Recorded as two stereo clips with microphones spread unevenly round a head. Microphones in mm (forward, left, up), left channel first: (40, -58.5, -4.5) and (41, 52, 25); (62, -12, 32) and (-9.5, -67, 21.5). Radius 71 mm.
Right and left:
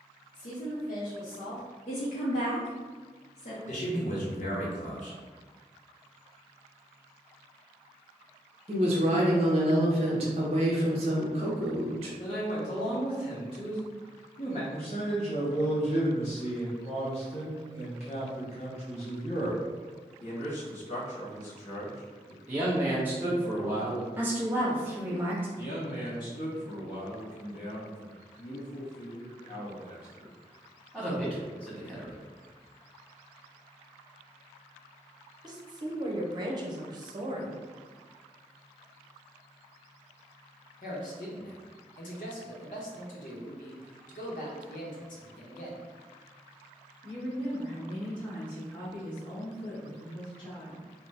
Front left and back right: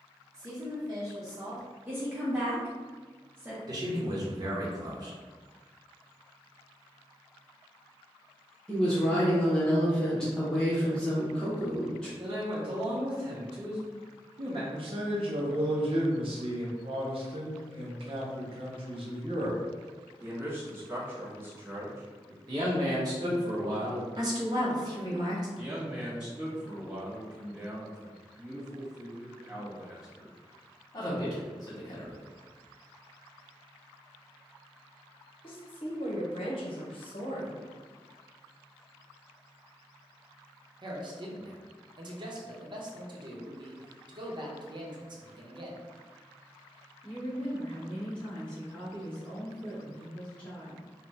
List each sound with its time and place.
0.3 s a woman speaking: 90° right, 0.8 m
1.9 s a woman speaking: 70° right, 0.8 m
3.7 s a man speaking: 100° right, 0.8 m
8.7 s a woman speaking: 120° left, 0.8 m
12.2 s a man speaking: 130° right, 0.7 m
14.7 s a man speaking: 130° right, 1.0 m
20.2 s a man speaking: 75° right, 1.4 m
22.5 s a man speaking: 170° left, 0.8 m
24.2 s a woman speaking: 170° left, 0.7 m
25.6 s a man speaking: 70° right, 1.7 m
30.9 s a man speaking: 10° right, 1.4 m
35.4 s a woman speaking: 60° left, 0.7 m
40.8 s a man speaking: 110° right, 0.8 m
47.0 s a woman speaking: 45° right, 1.5 m